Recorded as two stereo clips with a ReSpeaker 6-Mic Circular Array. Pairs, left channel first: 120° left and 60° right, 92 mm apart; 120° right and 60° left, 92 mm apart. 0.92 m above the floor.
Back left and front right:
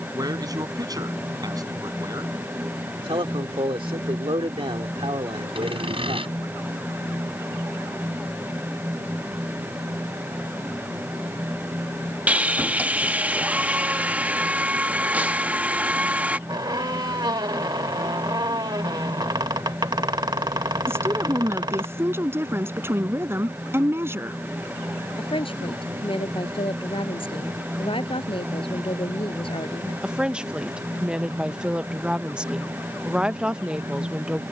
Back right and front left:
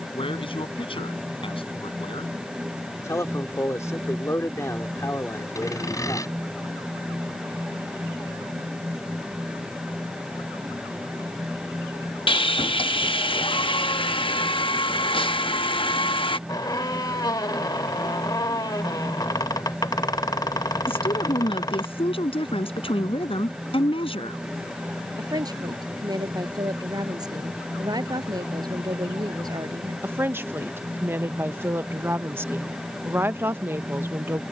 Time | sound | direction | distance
0.1 | a man speaking | 105° right | ?
3.0 | a man speaking | 65° right | ?
5.5 | sawing | 70° right | ?
12.3 | sawing | 135° right | ?
16.5 | a squeak | 85° right | ?
20.9 | a woman speaking | 125° right | ?
25.2 | a woman speaking | 105° left | ?
30.0 | a woman speaking | 10° left | ?